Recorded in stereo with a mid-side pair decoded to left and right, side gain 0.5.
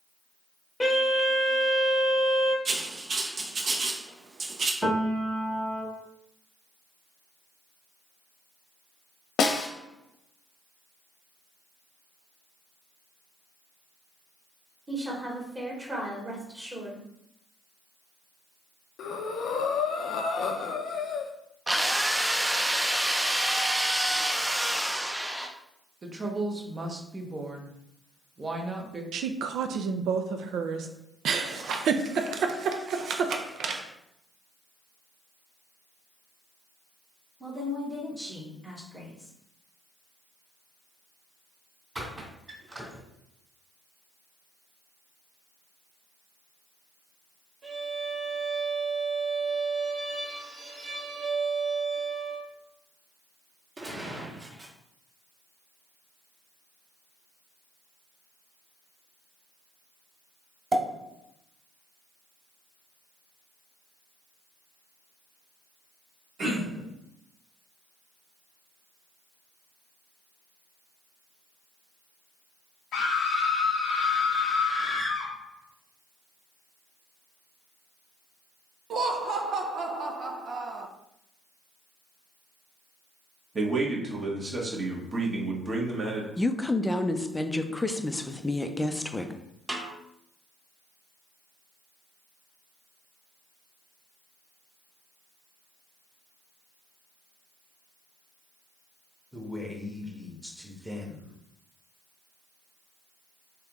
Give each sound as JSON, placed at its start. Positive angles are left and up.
{"t": 0.8, "sound": "a violin", "azimuth_deg": 10, "distance_m": 1.0}
{"t": 2.6, "sound": "writing", "azimuth_deg": -40, "distance_m": 0.8}
{"t": 4.8, "sound": "a piano", "azimuth_deg": -10, "distance_m": 1.7}
{"t": 9.4, "sound": "a snare drum", "azimuth_deg": 60, "distance_m": 0.8}
{"t": 14.9, "sound": "a woman speaking", "azimuth_deg": -20, "distance_m": 1.9}
{"t": 19.0, "sound": "breathing", "azimuth_deg": 65, "distance_m": 0.5}
{"t": 21.7, "sound": "a drill", "azimuth_deg": -10, "distance_m": 0.6}
{"t": 26.0, "sound": "a woman speaking", "azimuth_deg": -30, "distance_m": 0.9}
{"t": 29.1, "sound": "a woman speaking", "azimuth_deg": -70, "distance_m": 0.5}
{"t": 31.2, "sound": "a giggle", "azimuth_deg": -60, "distance_m": 0.5}
{"t": 37.4, "sound": "a woman speaking", "azimuth_deg": -20, "distance_m": 1.3}
{"t": 42.0, "sound": "a squeak", "azimuth_deg": -15, "distance_m": 2.0}
{"t": 47.6, "sound": "a violin", "azimuth_deg": -50, "distance_m": 1.1}
{"t": 53.8, "sound": "a gunshot", "azimuth_deg": -35, "distance_m": 1.8}
{"t": 60.7, "sound": "a pop", "azimuth_deg": -35, "distance_m": 2.0}
{"t": 66.4, "sound": "throat clearing", "azimuth_deg": -65, "distance_m": 2.0}
{"t": 72.9, "sound": "a scream", "azimuth_deg": 65, "distance_m": 0.6}
{"t": 78.9, "sound": "laughter", "azimuth_deg": -55, "distance_m": 0.6}
{"t": 83.5, "sound": "a man speaking", "azimuth_deg": -35, "distance_m": 1.4}
{"t": 86.4, "sound": "a woman speaking", "azimuth_deg": 10, "distance_m": 0.5}
{"t": 89.7, "sound": "a snare drum", "azimuth_deg": -20, "distance_m": 1.5}
{"t": 99.3, "sound": "a man speaking", "azimuth_deg": -10, "distance_m": 1.3}